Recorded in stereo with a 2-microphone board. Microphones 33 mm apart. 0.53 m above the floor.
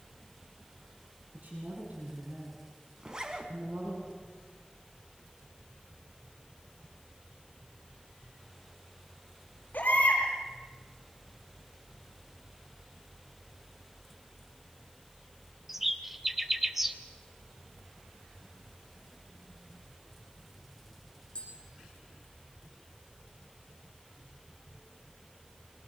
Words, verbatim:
But she never turned her head. And the mother...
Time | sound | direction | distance
1.3 | a woman speaking | 60° right (ahead or behind) | 4.5 m
3.0 | a zipper | 25° right (ahead or behind) | 2 m
9.7 | a baby crying | 55° left (ahead or behind) | 7 m
15.7 | a bird | 5° right (ahead or behind) | 1.1 m
21.4 | tapping | 30° left (ahead or behind) | 9.5 m